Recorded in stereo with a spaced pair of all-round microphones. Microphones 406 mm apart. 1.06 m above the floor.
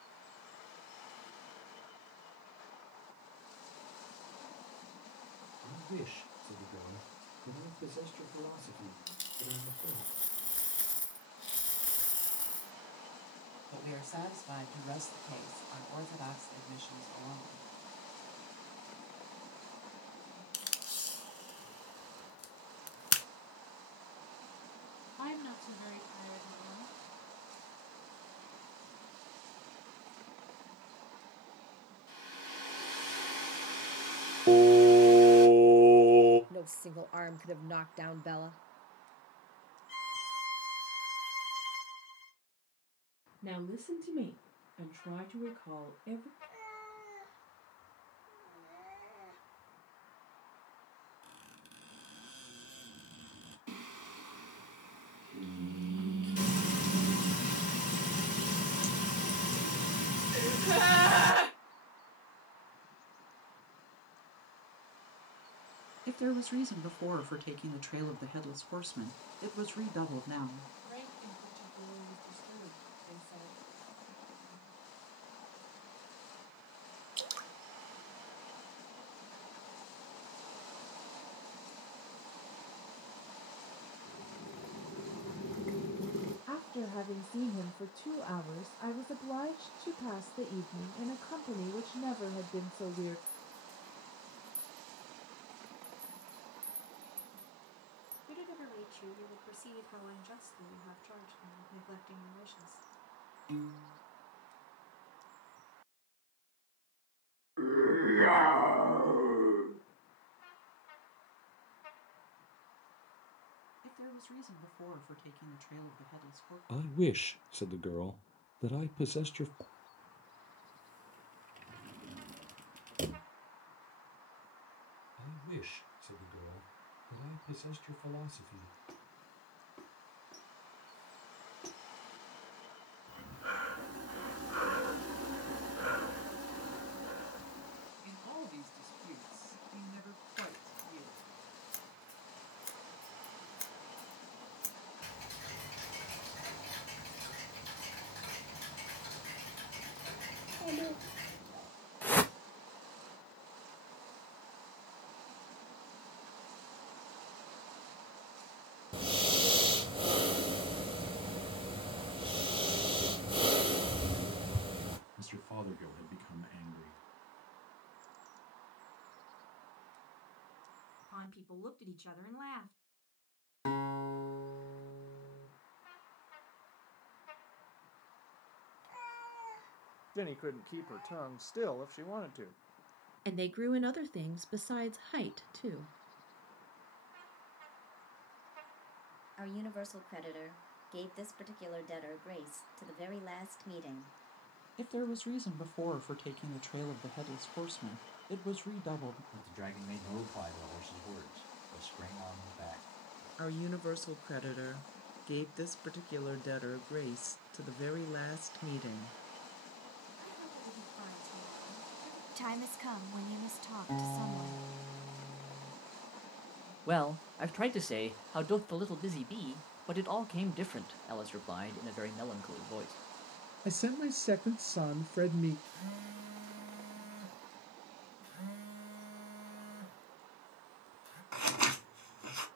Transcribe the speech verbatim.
I wish, said the girl, that I possessed your philosophy, but I'm afraid. But we are satisfied to rest the case on orthodox admissions alone. I'm not so very tired now. No single arm could have knocked down Bella. Now listen to me and try to recall every... If there was reason before for taking the trail of the Headless Horseman, it was redoubled now. Frank in particular was disturbed, they said. After having seen him for two hours, I was obliged to pass the evening in a company which never had been so weird. You will perceive how unjustly you have charged me with neglecting your wishes. If there was reason before for taking the trail of the Headless Horseman... I wish, said the girl, that I possessed your... I wish, said the girl, that I possessed your philosophy. In all these disputes, we never quite yield. Oh no. Mister Fothergill had become angry. Pond people looked at each other and laughed. Jenny couldn't keep her tongue still if she wanted to. And they grew in other things besides height, too. Our universal creditor gave this particular debtor grace to the very last meeting. If there was reason before for taking the trail of the Headless Horseman, it was redoubled. But the dragon made no reply to the horse's words, but sprang on his back. Our universal creditor gave this particular debtor grace to the very last meeting. Time has come when you must talk to someone. Well, I've tried to say, how doth the little busy bee, but it all came different, Alice replied in a very melancholy voice. I sent my second son, Fred Meek.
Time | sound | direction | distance
5.6 | a man speaking | 70° right (ahead or behind) | 3.5 m
9.1 | a dropped coin | 30° left (ahead or behind) | 0.7 m
13.7 | a woman speaking | 85° right | 3 m
20.5 | tape being pulled | 35° left (ahead or behind) | 0.7 m
25.2 | a woman speaking | 55° left (ahead or behind) | 2 m
32.1 | a hair dryer | 75° right (ahead or behind) | 3.5 m
34.5 | singing | 25° right (ahead or behind) | 0.7 m
36.5 | a woman speaking | 20° right (ahead or behind) | 0.5 m
39.9 | a violin | 65° right (ahead or behind) | 3.5 m
43.4 | a woman speaking | 25° right (ahead or behind) | 1.9 m
46.4 | a cat meowing | 25° right (ahead or behind) | 3.5 m
51.2 | a squeak | 35° right (ahead or behind) | 1.1 m
53.7 | singing | 50° right (ahead or behind) | 0.7 m
56.4 | frying | 20° left (ahead or behind) | 2.5 m
60.3 | a gasp | 30° right (ahead or behind) | 3 m
66.1 | a woman speaking | 35° right (ahead or behind) | 1.4 m
70.9 | a woman speaking | 75° right (ahead or behind) | 2.5 m
77.2 | dripping | 60° right (ahead or behind) | 0.5 m
84.1 | boiling | 50° left (ahead or behind) | 1.5 m
86.5 | a woman speaking | 10° left (ahead or behind) | 1.0 m
93.3 | a rattle | 70° right (ahead or behind) | 0.8 m
98.3 | a woman speaking | 35° left (ahead or behind) | 2.5 m
103.5 | a piano | 50° right (ahead or behind) | 0.6 m
107.6 | a scream | 60° right (ahead or behind) | 1.4 m
113.8 | a woman speaking | 60° left (ahead or behind) | 1.6 m
116.7 | a man speaking | 15° left (ahead or behind) | 0.7 m
119.6 | a drawer | 20° right (ahead or behind) | 0.7 m
125.2 | a man speaking | 75° left (ahead or behind) | 2.5 m
128.9 | a squeak | centre (ahead or behind) | 3 m
133.1 | breathing | 35° right (ahead or behind) | 1.0 m
138.0 | a woman speaking | 40° right (ahead or behind) | 2 m
140.4 | scissors | 30° left (ahead or behind) | 2.5 m
145.0 | ticking | 75° right (ahead or behind) | 4 m
150.4 | a child speaking | 20° right (ahead or behind) | 2 m
152.0 | a whoosh | 5° left (ahead or behind) | 1.1 m
158.9 | breathing | 10° right (ahead or behind) | 1.0 m
165.2 | a man speaking | 65° right (ahead or behind) | 1.9 m
171.1 | a woman speaking | 40° left (ahead or behind) | 1.6 m
173.7 | a guitar | 40° left (ahead or behind) | 1.3 m
178.8 | a cat meowing | 65° left (ahead or behind) | 1.9 m
180.2 | a man speaking | 10° left (ahead or behind) | 0.7 m
183.2 | a woman speaking | 30° right (ahead or behind) | 0.7 m
189.4 | a woman speaking | centre (ahead or behind) | 1.6 m
194.8 | a woman speaking | 15° left (ahead or behind) | 1.1 m
199.3 | a man speaking | 5° right (ahead or behind) | 3 m
203.4 | a woman speaking | 35° left (ahead or behind) | 0.6 m
210.2 | a woman speaking | 80° right | 3 m
212.3 | a woman speaking | 50° right (ahead or behind) | 0.6 m
213.9 | a guitar | 10° left (ahead or behind) | 1.7 m
216.9 | a man speaking | centre (ahead or behind) | 1.1 m
223.7 | a woman speaking | 25° right (ahead or behind) | 0.7 m
225.7 | a phone buzzing | 70° right (ahead or behind) | 1.1 m
231.3 | scissors | 45° right (ahead or behind) | 1.2 m